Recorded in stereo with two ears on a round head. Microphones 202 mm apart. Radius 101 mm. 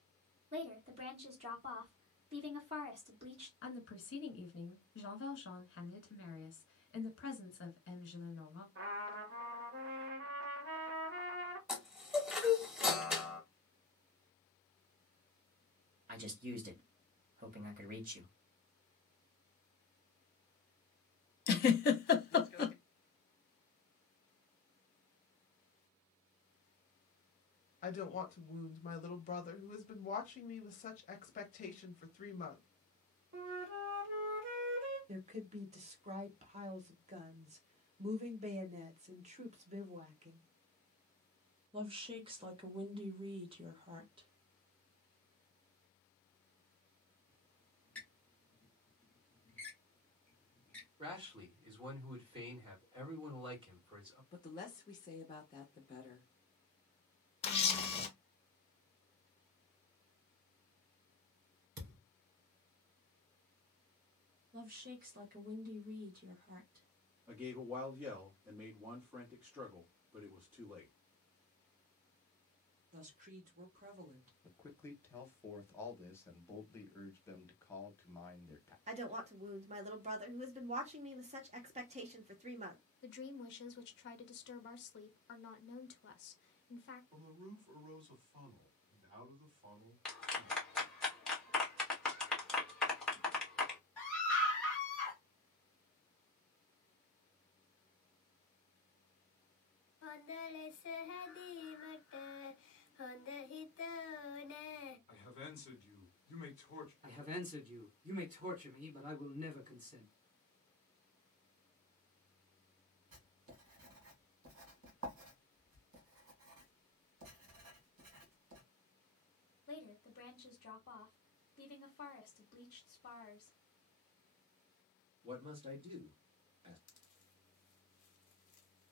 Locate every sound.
0.5 s a woman speaking: 30° right (ahead or behind), 1.6 m
3.6 s a woman speaking: 55° left (ahead or behind), 1.3 m
8.8 s a trumpet: 50° right (ahead or behind), 0.9 m
11.7 s a chime: 5° right (ahead or behind), 0.8 m
16.1 s a man speaking: 40° right (ahead or behind), 1.0 m
21.5 s a giggle: 45° left (ahead or behind), 0.6 m
27.8 s a woman speaking: 35° left (ahead or behind), 0.7 m
33.3 s a flute: 55° right (ahead or behind), 1.0 m
35.1 s a woman speaking: 30° right (ahead or behind), 0.7 m
41.7 s a woman speaking: 25° right (ahead or behind), 0.8 m
47.3 s a squeak: 5° left (ahead or behind), 0.9 m
51.0 s a man speaking: 25° right (ahead or behind), 1.7 m
54.3 s a woman speaking: 20° left (ahead or behind), 0.7 m
57.4 s a camera shutter: 30° left (ahead or behind), 0.7 m
61.8 s a thud: 50° right (ahead or behind), 1.8 m
64.5 s a woman speaking: 40° right (ahead or behind), 1.0 m
67.3 s a man speaking: 10° right (ahead or behind), 1.2 m
72.9 s a woman speaking: 35° right (ahead or behind), 1.1 m
74.4 s a man speaking: 10° left (ahead or behind), 0.7 m
78.9 s a woman speaking: 30° right (ahead or behind), 0.7 m
83.0 s a woman speaking: 50° left (ahead or behind), 0.7 m
87.1 s a man speaking: 25° right (ahead or behind), 1.9 m
90.0 s a clap: 5° left (ahead or behind), 1.1 m
94.0 s a scream: 5° left (ahead or behind), 0.6 m
100.0 s singing: 60° left (ahead or behind), 1.2 m
105.1 s a man speaking: 45° left (ahead or behind), 1.2 m
107.0 s a man speaking: 25° right (ahead or behind), 0.9 m
113.1 s writing: 65° right (ahead or behind), 1.3 m
119.7 s a woman speaking: 45° left (ahead or behind), 1.1 m
125.2 s a man speaking: 25° right (ahead or behind), 1.1 m
126.9 s a pop: 35° left (ahead or behind), 1.0 m